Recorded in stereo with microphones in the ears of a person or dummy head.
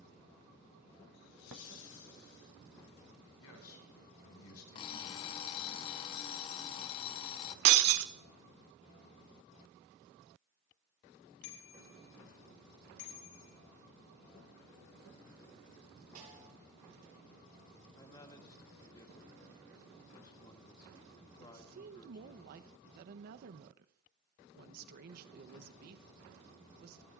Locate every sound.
1.1 s laughter: 70° left (ahead or behind), 4.5 m
3.4 s a man speaking: 85° left, 6.5 m
4.8 s an alarm clock: 30° left (ahead or behind), 0.7 m
7.7 s breaking glass: 40° right (ahead or behind), 0.6 m
11.4 s a bicycle bell: 60° left (ahead or behind), 5 m
16.1 s a snare drum: 50° right (ahead or behind), 8 m
18.0 s a man speaking: 25° left (ahead or behind), 1.8 m
21.4 s a woman speaking: 55° right (ahead or behind), 0.7 m